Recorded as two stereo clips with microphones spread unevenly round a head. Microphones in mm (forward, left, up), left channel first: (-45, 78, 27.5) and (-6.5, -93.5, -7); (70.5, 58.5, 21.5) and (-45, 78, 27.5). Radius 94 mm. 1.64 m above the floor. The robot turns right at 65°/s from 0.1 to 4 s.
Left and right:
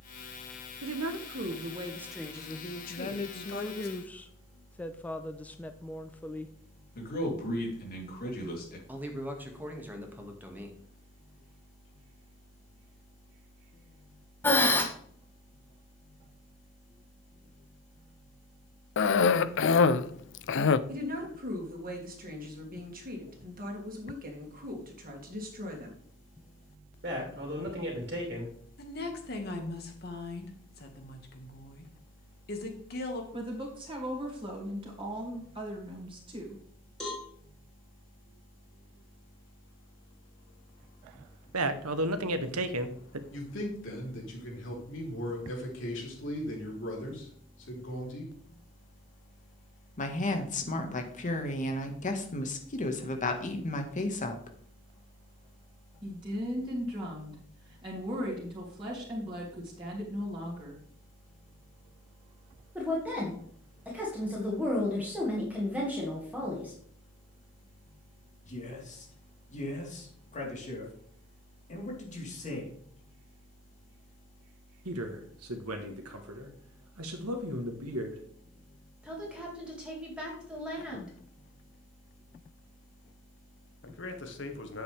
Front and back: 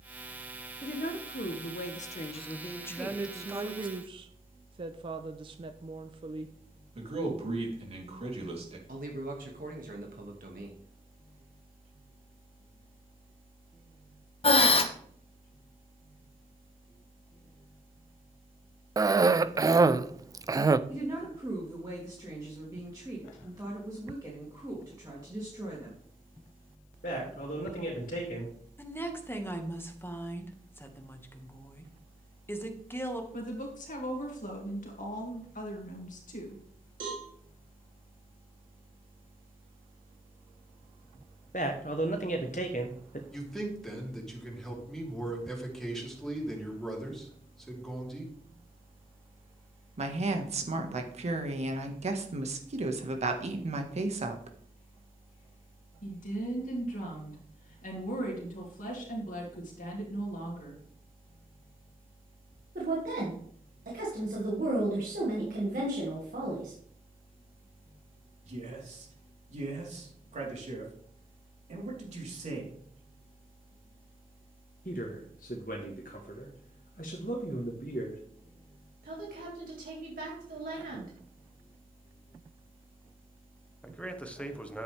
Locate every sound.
0.8 s a woman speaking: 70° right, 1.1 m; by 3.9 s 130° left, 1.1 m
2.9 s a woman speaking: 95° left, 0.6 m; by 6.5 s 170° left, 0.6 m
7.0 s a man speaking: 140° left, 3.5 m
8.9 s a man speaking: 160° right, 2.0 m
14.4 s breathing: 30° left, 1.1 m
19.0 s a cough: 110° left, 0.7 m
20.9 s a woman speaking: 115° right, 3 m
27.0 s a man speaking: 30° right, 3 m
28.8 s a woman speaking: 60° left, 1.9 m
33.3 s a woman speaking: 10° right, 2.5 m
37.0 s a cowbell: 170° right, 3 m
41.5 s a man speaking: 65° right, 1.0 m
43.3 s a man speaking: 75° left, 3.5 m
50.0 s a woman speaking: 145° left, 1.6 m
56.0 s a woman speaking: 10° right, 2.5 m
62.8 s a woman speaking: 160° right, 2.0 m
68.5 s a man speaking: 150° left, 4 m
74.8 s a man speaking: 60° right, 1.3 m
79.0 s a woman speaking: 165° right, 4 m
83.8 s a man speaking: 70° left, 1.5 m